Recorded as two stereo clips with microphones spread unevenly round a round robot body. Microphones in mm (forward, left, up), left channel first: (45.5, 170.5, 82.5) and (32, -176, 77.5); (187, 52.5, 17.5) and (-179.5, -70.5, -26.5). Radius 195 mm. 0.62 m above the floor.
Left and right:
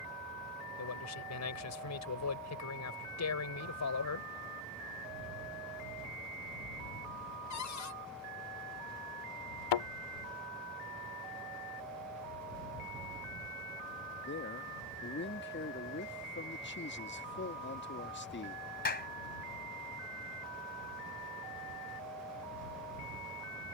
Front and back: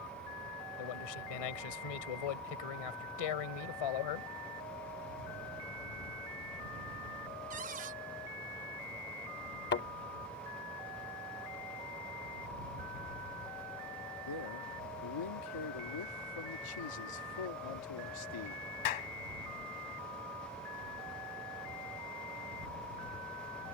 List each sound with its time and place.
0.8 s a man speaking: 45° left
7.5 s a cupboard door: 130° left
9.7 s a thud: 85° left
14.2 s a man speaking: 35° left
18.9 s a clap: 25° left